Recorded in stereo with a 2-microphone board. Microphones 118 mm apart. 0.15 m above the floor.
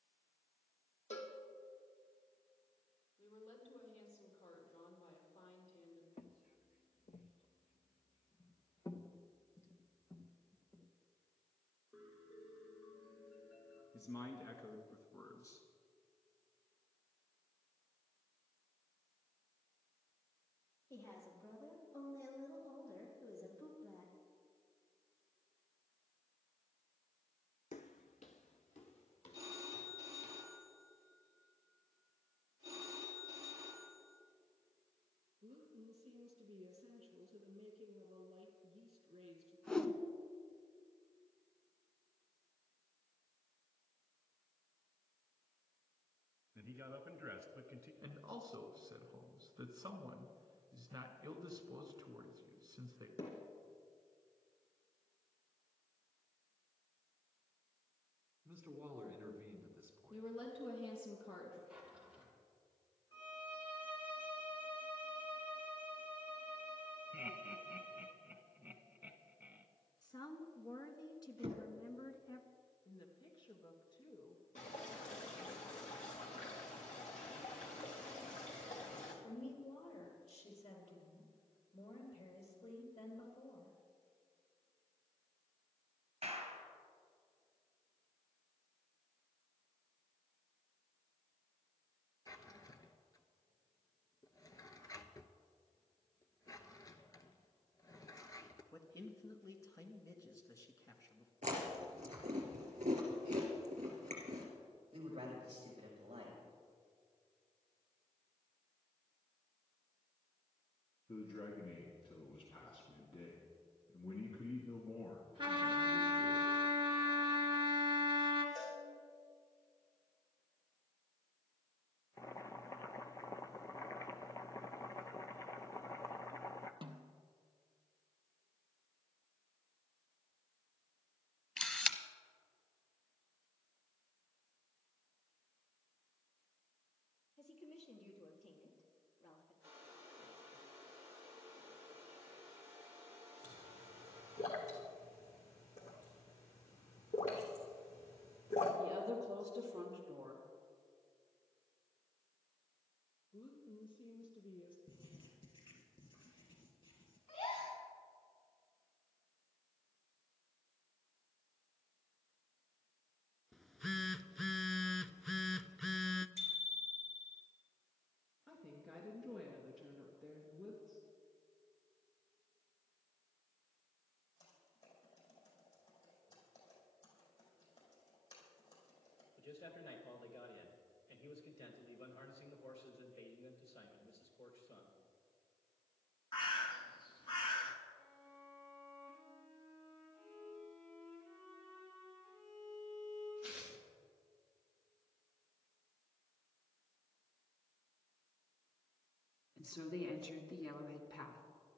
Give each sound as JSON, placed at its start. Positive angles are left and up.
{"t": 1.1, "sound": "a cowbell", "side_deg": 75, "distance_m": 2.5}
{"t": 3.2, "sound": "a woman speaking", "side_deg": 70, "distance_m": 5.0}
{"t": 6.2, "sound": "footsteps", "side_deg": 70, "distance_m": 1.3}
{"t": 11.9, "sound": "a piano", "side_deg": 5, "distance_m": 5.0}
{"t": 13.9, "sound": "a man speaking", "side_deg": 25, "distance_m": 1.5}
{"t": 20.9, "sound": "a woman speaking", "side_deg": 25, "distance_m": 5.0}
{"t": 27.7, "sound": "footsteps", "side_deg": 75, "distance_m": 0.6}
{"t": 29.3, "sound": "a phone ringing", "side_deg": -30, "distance_m": 3.0}
{"t": 35.4, "sound": "a woman speaking", "side_deg": -65, "distance_m": 4.0}
{"t": 39.7, "sound": "a whoosh", "side_deg": 5, "distance_m": 0.8}
{"t": 46.5, "sound": "a man speaking", "side_deg": -20, "distance_m": 1.2}
{"t": 48.0, "sound": "a man speaking", "side_deg": -35, "distance_m": 1.3}
{"t": 53.2, "sound": "hammering", "side_deg": 55, "distance_m": 3.5}
{"t": 58.5, "sound": "a man speaking", "side_deg": -15, "distance_m": 1.7}
{"t": 60.1, "sound": "a woman speaking", "side_deg": 50, "distance_m": 3.5}
{"t": 61.7, "sound": "a drawer", "side_deg": -10, "distance_m": 3.0}
{"t": 63.1, "sound": "a violin", "side_deg": 45, "distance_m": 1.9}
{"t": 67.1, "sound": "laughter", "side_deg": -15, "distance_m": 1.1}
{"t": 70.0, "sound": "a woman speaking", "side_deg": 35, "distance_m": 1.4}
{"t": 71.4, "sound": "knocking", "side_deg": -55, "distance_m": 1.6}
{"t": 72.8, "sound": "a woman speaking", "side_deg": 40, "distance_m": 2.5}
{"t": 74.5, "sound": "dripping", "side_deg": 80, "distance_m": 4.0}
{"t": 79.2, "sound": "a woman speaking", "side_deg": 65, "distance_m": 4.5}
{"t": 86.2, "sound": "a clap", "side_deg": -60, "distance_m": 1.8}
{"t": 92.3, "sound": "a drawer", "side_deg": 30, "distance_m": 0.9}
{"t": 98.7, "sound": "a man speaking", "side_deg": 30, "distance_m": 1.7}
{"t": 101.4, "sound": "chewing", "side_deg": -70, "distance_m": 3.5}
{"t": 104.9, "sound": "a man speaking", "side_deg": -50, "distance_m": 6.0}
{"t": 111.1, "sound": "a man speaking", "side_deg": 50, "distance_m": 2.0}
{"t": 115.4, "sound": "a trumpet", "side_deg": -40, "distance_m": 2.0}
{"t": 118.5, "sound": "a cowbell", "side_deg": 65, "distance_m": 5.0}
{"t": 122.2, "sound": "boiling", "side_deg": 30, "distance_m": 0.6}
{"t": 126.8, "sound": "a snare drum", "side_deg": -45, "distance_m": 1.0}
{"t": 131.6, "sound": "a camera shutter", "side_deg": 5, "distance_m": 0.9}
{"t": 137.4, "sound": "a woman speaking", "side_deg": 70, "distance_m": 3.5}
{"t": 139.6, "sound": "a hair dryer", "side_deg": -20, "distance_m": 4.5}
{"t": 143.4, "sound": "a pop", "side_deg": 75, "distance_m": 3.0}
{"t": 148.8, "sound": "a woman speaking", "side_deg": -25, "distance_m": 3.0}
{"t": 153.3, "sound": "a woman speaking", "side_deg": 50, "distance_m": 4.0}
{"t": 154.9, "sound": "writing", "side_deg": 45, "distance_m": 3.0}
{"t": 157.3, "sound": "a gasp", "side_deg": 65, "distance_m": 6.0}
{"t": 163.5, "sound": "a phone buzzing", "side_deg": 0, "distance_m": 0.5}
{"t": 166.4, "sound": "a bicycle bell", "side_deg": 65, "distance_m": 5.0}
{"t": 168.5, "sound": "a woman speaking", "side_deg": 0, "distance_m": 2.5}
{"t": 174.4, "sound": "typing on a keyboard", "side_deg": 65, "distance_m": 5.5}
{"t": 179.4, "sound": "a man speaking", "side_deg": 55, "distance_m": 3.0}
{"t": 186.3, "sound": "a bird", "side_deg": 45, "distance_m": 1.7}
{"t": 188.0, "sound": "a violin", "side_deg": 0, "distance_m": 6.0}
{"t": 193.4, "sound": "tearing paper", "side_deg": -10, "distance_m": 4.0}
{"t": 199.6, "sound": "a woman speaking", "side_deg": 40, "distance_m": 2.0}